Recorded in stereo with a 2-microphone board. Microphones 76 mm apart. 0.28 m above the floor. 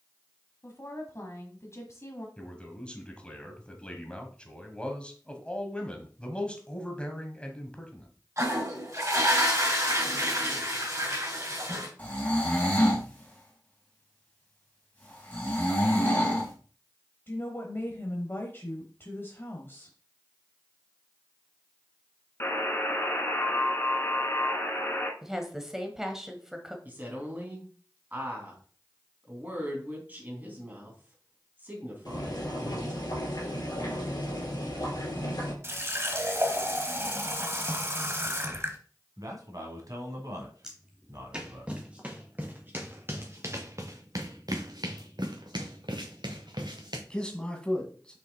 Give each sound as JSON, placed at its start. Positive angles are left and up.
{"t": 0.6, "sound": "a woman speaking", "side_deg": 40, "distance_m": 1.8}
{"t": 2.4, "sound": "a man speaking", "side_deg": 15, "distance_m": 1.5}
{"t": 8.4, "sound": "a toilet flushing", "side_deg": -45, "distance_m": 2.0}
{"t": 12.0, "sound": "snoring", "side_deg": 20, "distance_m": 2.0}
{"t": 17.3, "sound": "a woman speaking", "side_deg": 30, "distance_m": 1.0}
{"t": 22.4, "sound": "a buzzer", "side_deg": 35, "distance_m": 1.3}
{"t": 25.2, "sound": "a woman speaking", "side_deg": -5, "distance_m": 1.2}
{"t": 26.9, "sound": "a woman speaking", "side_deg": -25, "distance_m": 3.0}
{"t": 32.0, "sound": "boiling", "side_deg": 65, "distance_m": 2.5}
{"t": 35.6, "sound": "a running tap", "side_deg": -35, "distance_m": 1.1}
{"t": 39.2, "sound": "a man speaking", "side_deg": -55, "distance_m": 1.8}
{"t": 40.6, "sound": "footsteps", "side_deg": -10, "distance_m": 2.5}
{"t": 47.1, "sound": "a man speaking", "side_deg": 10, "distance_m": 1.8}